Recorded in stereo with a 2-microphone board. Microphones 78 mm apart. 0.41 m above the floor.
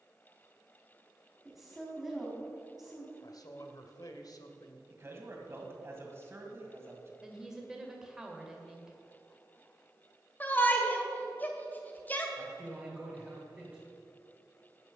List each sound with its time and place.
1.4 s a woman speaking: 5° right (ahead or behind), 3 m
3.2 s a man speaking: 55° left (ahead or behind), 1.3 m
4.9 s a man speaking: 30° right (ahead or behind), 2 m
7.2 s a woman speaking: 10° right (ahead or behind), 1.8 m
10.4 s a shout: 25° left (ahead or behind), 1.9 m
12.4 s a man speaking: 20° right (ahead or behind), 2.0 m